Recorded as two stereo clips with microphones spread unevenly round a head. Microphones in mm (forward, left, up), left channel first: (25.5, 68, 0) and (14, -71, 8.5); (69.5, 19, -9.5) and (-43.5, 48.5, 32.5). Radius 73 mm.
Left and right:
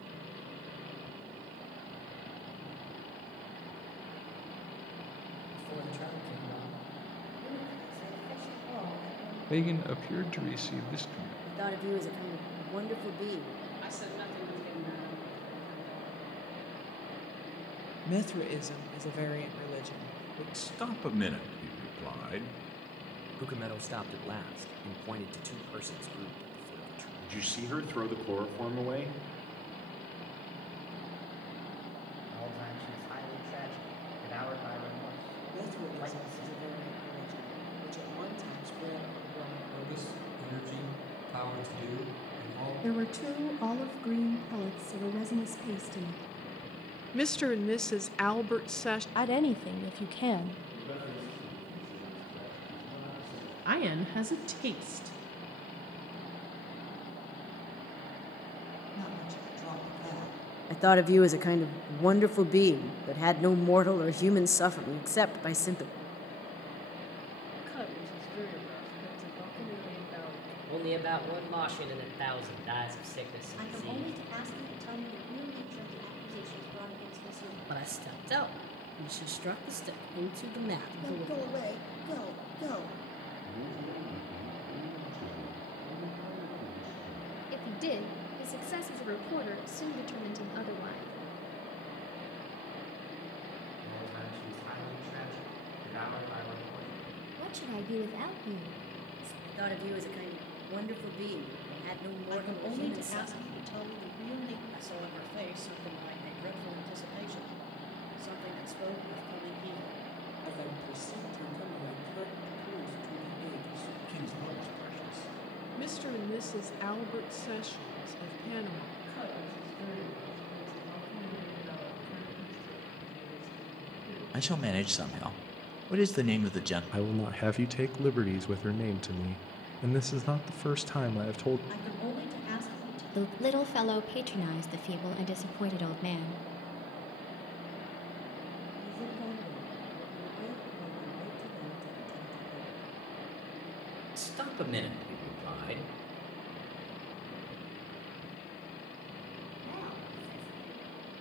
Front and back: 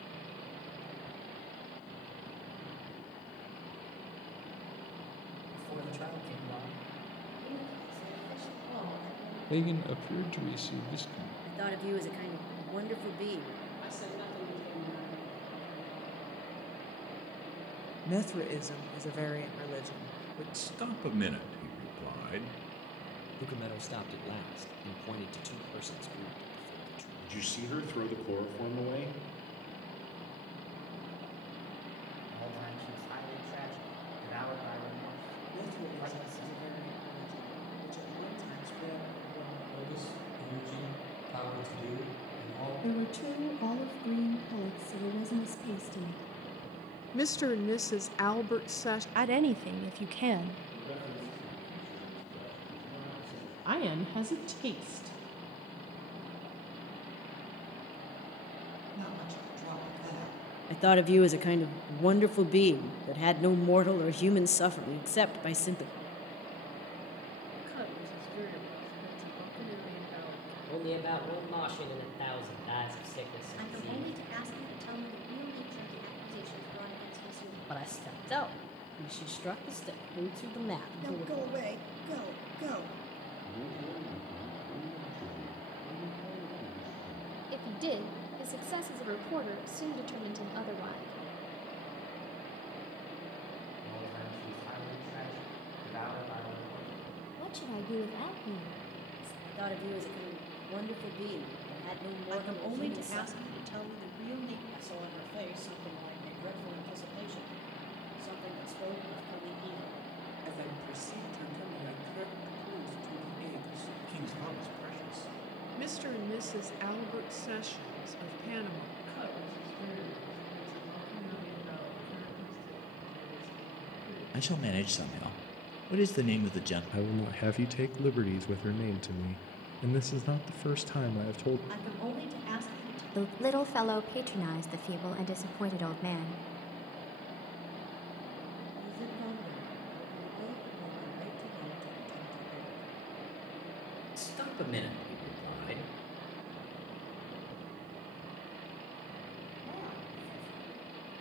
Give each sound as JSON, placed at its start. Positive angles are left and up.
{"t": 5.5, "sound": "a man speaking", "azimuth_deg": 140, "distance_m": 7.5}
{"t": 7.3, "sound": "a woman speaking", "azimuth_deg": -170, "distance_m": 6.0}
{"t": 9.5, "sound": "a man speaking", "azimuth_deg": 5, "distance_m": 1.4}
{"t": 11.5, "sound": "a woman speaking", "azimuth_deg": -165, "distance_m": 0.9}
{"t": 13.8, "sound": "a woman speaking", "azimuth_deg": -75, "distance_m": 5.0}
{"t": 18.1, "sound": "a woman speaking", "azimuth_deg": 50, "distance_m": 1.4}
{"t": 20.5, "sound": "a man speaking", "azimuth_deg": 170, "distance_m": 1.2}
{"t": 23.4, "sound": "a man speaking", "azimuth_deg": -20, "distance_m": 1.4}
{"t": 27.2, "sound": "a man speaking", "azimuth_deg": -15, "distance_m": 2.5}
{"t": 32.3, "sound": "a man speaking", "azimuth_deg": 170, "distance_m": 6.5}
{"t": 35.5, "sound": "a woman speaking", "azimuth_deg": -50, "distance_m": 2.5}
{"t": 39.7, "sound": "a man speaking", "azimuth_deg": -75, "distance_m": 7.0}
{"t": 42.8, "sound": "a woman speaking", "azimuth_deg": -5, "distance_m": 1.6}
{"t": 47.1, "sound": "a woman speaking", "azimuth_deg": 5, "distance_m": 0.6}
{"t": 49.1, "sound": "a woman speaking", "azimuth_deg": 145, "distance_m": 0.6}
{"t": 50.7, "sound": "a man speaking", "azimuth_deg": -140, "distance_m": 9.0}
{"t": 53.6, "sound": "a woman speaking", "azimuth_deg": -130, "distance_m": 0.9}
{"t": 59.0, "sound": "a woman speaking", "azimuth_deg": 155, "distance_m": 8.0}
{"t": 60.7, "sound": "a woman speaking", "azimuth_deg": 15, "distance_m": 0.7}
{"t": 67.6, "sound": "a woman speaking", "azimuth_deg": 170, "distance_m": 2.0}
{"t": 70.7, "sound": "a man speaking", "azimuth_deg": -70, "distance_m": 3.0}
{"t": 73.6, "sound": "a woman speaking", "azimuth_deg": -165, "distance_m": 4.0}
{"t": 77.7, "sound": "a man speaking", "azimuth_deg": -90, "distance_m": 1.2}
{"t": 81.0, "sound": "a man speaking", "azimuth_deg": 150, "distance_m": 2.0}
{"t": 83.5, "sound": "a man speaking", "azimuth_deg": -110, "distance_m": 2.0}
{"t": 87.5, "sound": "a woman speaking", "azimuth_deg": 110, "distance_m": 1.4}
{"t": 93.8, "sound": "a man speaking", "azimuth_deg": -100, "distance_m": 9.5}
{"t": 97.4, "sound": "a woman speaking", "azimuth_deg": -60, "distance_m": 1.6}
{"t": 99.5, "sound": "a woman speaking", "azimuth_deg": -130, "distance_m": 1.7}
{"t": 102.3, "sound": "a woman speaking", "azimuth_deg": 135, "distance_m": 2.5}
{"t": 104.7, "sound": "a man speaking", "azimuth_deg": -135, "distance_m": 2.0}
{"t": 110.5, "sound": "a woman speaking", "azimuth_deg": 150, "distance_m": 3.0}
{"t": 114.0, "sound": "a man speaking", "azimuth_deg": 125, "distance_m": 6.0}
{"t": 115.8, "sound": "a woman speaking", "azimuth_deg": 145, "distance_m": 1.5}
{"t": 119.0, "sound": "a woman speaking", "azimuth_deg": 170, "distance_m": 9.5}
{"t": 124.3, "sound": "a man speaking", "azimuth_deg": -10, "distance_m": 1.1}
{"t": 126.9, "sound": "a man speaking", "azimuth_deg": -5, "distance_m": 0.7}
{"t": 131.7, "sound": "a woman speaking", "azimuth_deg": 140, "distance_m": 5.0}
{"t": 133.2, "sound": "a woman speaking", "azimuth_deg": 50, "distance_m": 1.2}
{"t": 138.8, "sound": "a woman speaking", "azimuth_deg": 155, "distance_m": 2.0}
{"t": 144.2, "sound": "a man speaking", "azimuth_deg": -55, "distance_m": 3.0}
{"t": 149.6, "sound": "a woman speaking", "azimuth_deg": -125, "distance_m": 6.5}